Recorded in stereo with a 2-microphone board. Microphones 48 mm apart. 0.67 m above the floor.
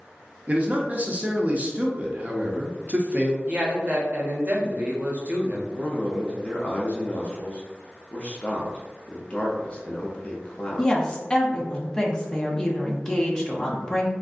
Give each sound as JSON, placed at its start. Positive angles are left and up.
{"t": 0.5, "sound": "a man speaking", "side_deg": -35, "distance_m": 0.6}
{"t": 3.5, "sound": "a man speaking", "side_deg": -35, "distance_m": 0.7}
{"t": 5.8, "sound": "a man speaking", "side_deg": 25, "distance_m": 0.7}
{"t": 10.8, "sound": "a woman speaking", "side_deg": 15, "distance_m": 0.6}